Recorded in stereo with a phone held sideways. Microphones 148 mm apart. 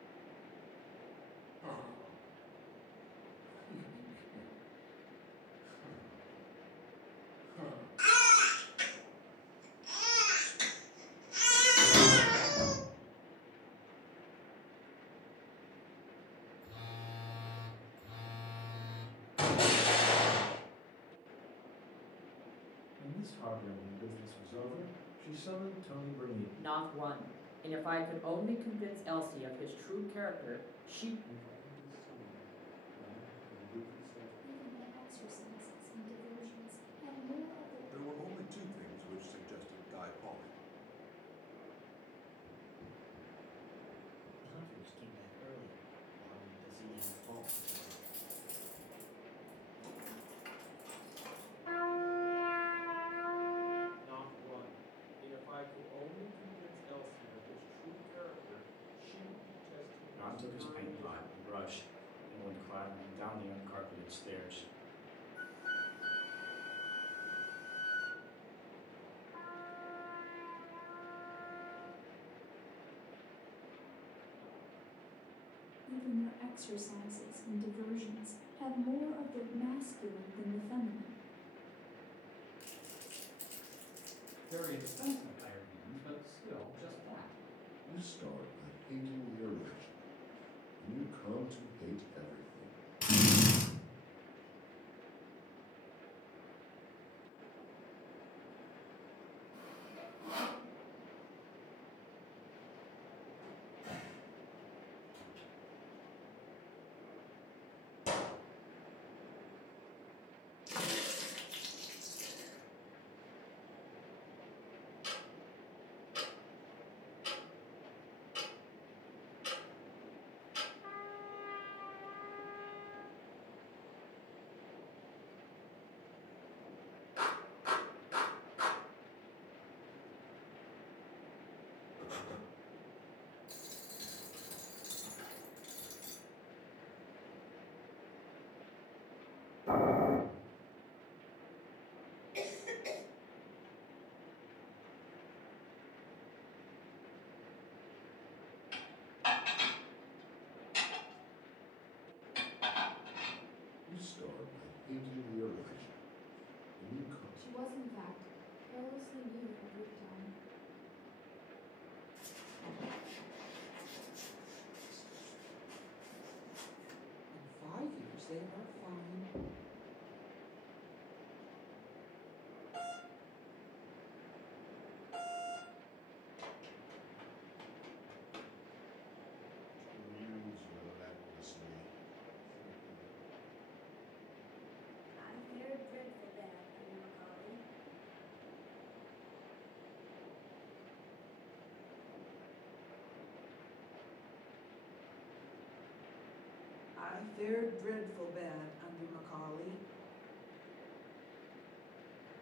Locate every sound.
1.6 s laughter: 15° right (ahead or behind), 0.6 m
8.0 s a baby crying: 30° right (ahead or behind), 0.8 m
11.8 s a door slam: 65° right (ahead or behind), 1.0 m
16.6 s a phone buzzing: 40° right (ahead or behind), 1.1 m
19.4 s an explosion: 40° left (ahead or behind), 0.5 m
23.0 s a man speaking: 25° left (ahead or behind), 0.9 m
26.6 s a woman speaking: 15° right (ahead or behind), 0.6 m
31.3 s a man speaking: 30° right (ahead or behind), 1.0 m
34.4 s a woman speaking: 30° right (ahead or behind), 1.1 m
37.9 s a man speaking: 20° right (ahead or behind), 0.5 m
42.4 s footsteps: 60° right (ahead or behind), 1.7 m; by 44.3 s 10° right (ahead or behind), 1.2 m
44.4 s a man speaking: 55° right (ahead or behind), 0.8 m
47.0 s keys jangling: 5° right (ahead or behind), 1.1 m
51.6 s a trumpet: 40° left (ahead or behind), 0.6 m
54.0 s a woman speaking: 45° right (ahead or behind), 1.1 m
60.2 s a man speaking: 40° right (ahead or behind), 0.7 m
65.3 s a flute: 65° right (ahead or behind), 1.4 m
69.3 s a trumpet: 75° right (ahead or behind), 2.0 m
75.9 s a woman speaking: 10° right (ahead or behind), 0.8 m
82.6 s crumpling: 15° right (ahead or behind), 0.7 m
84.5 s a man speaking: 55° right (ahead or behind), 1.4 m
87.9 s a man speaking: 70° right (ahead or behind), 1.5 m
93.0 s a drill: 65° left (ahead or behind), 0.6 m
99.5 s sawing: 30° right (ahead or behind), 1.1 m
103.4 s a cupboard door: 50° right (ahead or behind), 1.4 m
108.1 s a gunshot: 55° left (ahead or behind), 0.5 m
110.7 s a crack: 5° right (ahead or behind), 0.7 m
115.0 s ticking: 55° right (ahead or behind), 1.0 m
120.8 s a trumpet: 10° right (ahead or behind), 0.6 m
127.2 s a clap: 70° right (ahead or behind), 1.1 m
132.0 s breathing: 40° left (ahead or behind), 0.6 m
133.5 s a dropped coin: 60° right (ahead or behind), 1.0 m
139.7 s boiling: 50° right (ahead or behind), 1.1 m
142.3 s a cough: 70° right (ahead or behind), 1.4 m
148.7 s dishes clattering: 85° right, 1.6 m
153.8 s a man speaking: 35° right (ahead or behind), 1.0 m
157.4 s a woman speaking: 10° left (ahead or behind), 0.8 m
162.2 s a squeak: 70° right (ahead or behind), 1.9 m
167.3 s a woman speaking: 40° right (ahead or behind), 1.7 m
169.3 s a thud: 35° right (ahead or behind), 1.1 m
172.7 s a doorbell: 45° right (ahead or behind), 1.0 m
176.4 s running footsteps: 65° right (ahead or behind), 2.0 m; by 178.5 s 5° left (ahead or behind), 1.0 m
179.8 s a man speaking: 5° right (ahead or behind), 1.2 m
185.2 s a woman speaking: 15° right (ahead or behind), 0.8 m
197.0 s a woman speaking: 5° right (ahead or behind), 0.8 m